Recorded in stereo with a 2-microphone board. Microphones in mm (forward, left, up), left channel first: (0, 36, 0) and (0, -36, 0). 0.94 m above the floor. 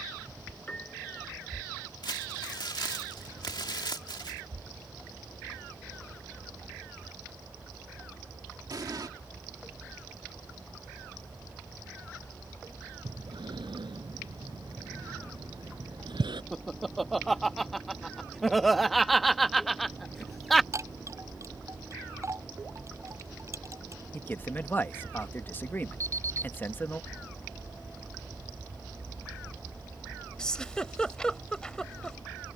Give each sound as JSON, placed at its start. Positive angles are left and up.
{"t": 0.7, "sound": "a piano", "side_deg": 15}
{"t": 2.0, "sound": "crumpling", "side_deg": 70}
{"t": 8.7, "sound": "an explosion", "side_deg": -55}
{"t": 13.1, "sound": "breathing", "side_deg": -85}
{"t": 16.5, "sound": "laughter", "side_deg": 0}
{"t": 20.7, "sound": "a chime", "side_deg": -40}
{"t": 24.1, "sound": "a man speaking", "side_deg": 25}
{"t": 26.0, "sound": "an alarm clock", "side_deg": -40}
{"t": 30.4, "sound": "a giggle", "side_deg": 10}